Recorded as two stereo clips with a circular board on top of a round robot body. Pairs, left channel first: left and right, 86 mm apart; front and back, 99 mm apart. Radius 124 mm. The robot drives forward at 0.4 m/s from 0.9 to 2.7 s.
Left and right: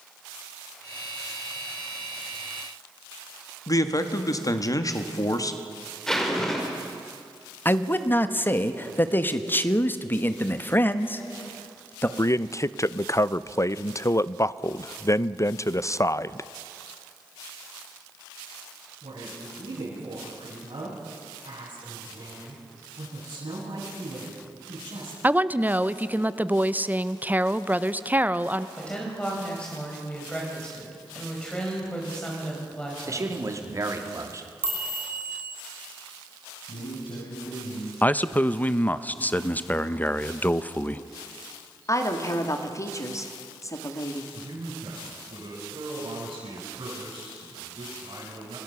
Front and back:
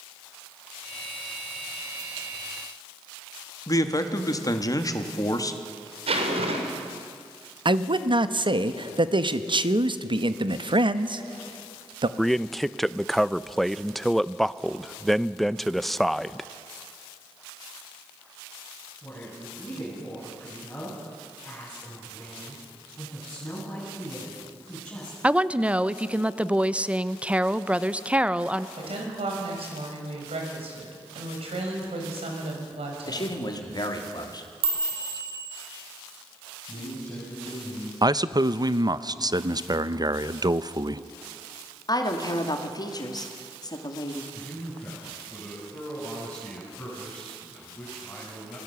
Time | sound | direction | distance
3.7 | a man speaking | 50° left | 1.5 m
6.1 | a zipper | 175° left | 2.5 m
7.7 | a man speaking | 155° left | 0.9 m
12.2 | a man speaking | 90° left | 0.5 m
19.0 | a woman speaking | 70° right | 7 m
25.2 | a woman speaking | 120° right | 0.7 m
28.8 | a woman speaking | 170° left | 5 m
33.1 | a man speaking | 40° right | 2.5 m
34.6 | a chime | 155° right | 2.5 m
36.7 | a man speaking | 70° left | 5 m
38.0 | a man speaking | 155° left | 0.7 m
41.9 | a woman speaking | 45° left | 2 m
44.3 | a man speaking | 75° right | 6.5 m